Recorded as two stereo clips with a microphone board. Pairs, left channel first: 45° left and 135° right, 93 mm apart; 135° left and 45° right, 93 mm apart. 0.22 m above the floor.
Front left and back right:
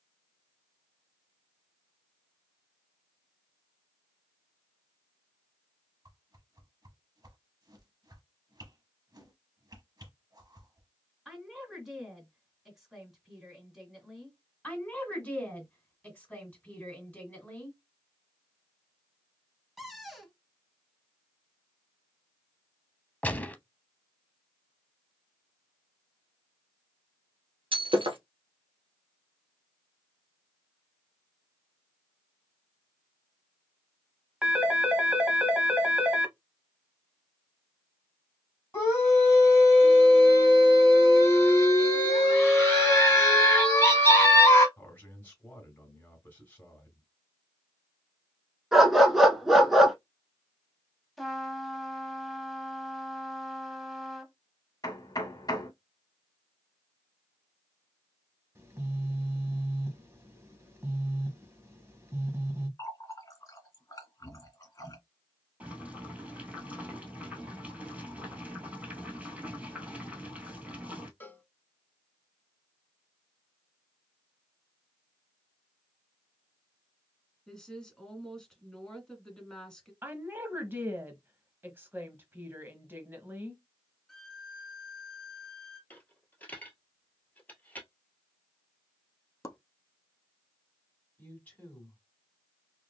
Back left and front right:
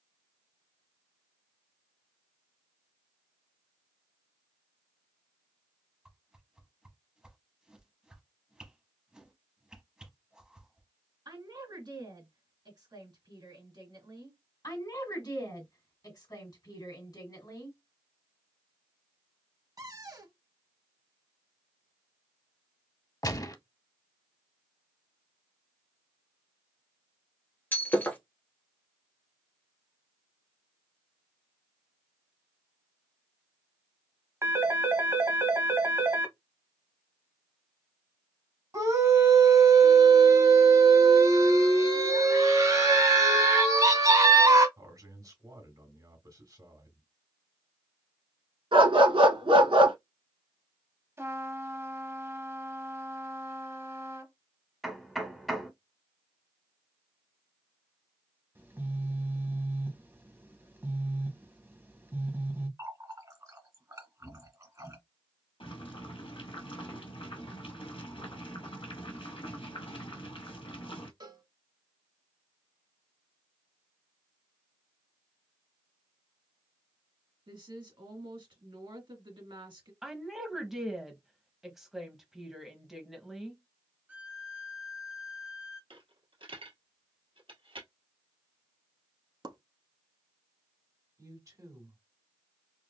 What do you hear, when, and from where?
6.0 s a whoosh: 120° right, 0.9 m
11.2 s a woman speaking: 50° right, 2 m
14.6 s a woman speaking: 110° left, 2.0 m
19.8 s a cupboard door: 45° right, 0.8 m
23.2 s a gunshot: 110° left, 0.5 m
27.7 s breaking glass: 155° right, 1.1 m
34.4 s a phone ringing: 65° right, 0.8 m
38.7 s a scream: 15° right, 2.5 m
44.8 s a man speaking: 20° right, 2.5 m
48.7 s a dog barking: 50° right, 1.0 m
51.2 s a trumpet: 45° right, 0.7 m
54.8 s knocking: 45° left, 1.0 m
58.5 s a phone buzzing: 95° right, 0.9 m
62.8 s a running tap: straight ahead, 1.7 m
65.6 s boiling: 150° left, 1.4 m
71.2 s a cowbell: 20° right, 0.6 m
77.5 s a woman speaking: 35° right, 1.9 m
80.0 s a woman speaking: 125° right, 1.0 m
84.1 s a violin: 35° right, 1.6 m
85.9 s a dropped coin: 25° right, 1.4 m
89.4 s a pop: 5° right, 0.7 m
91.2 s a woman speaking: 20° right, 2 m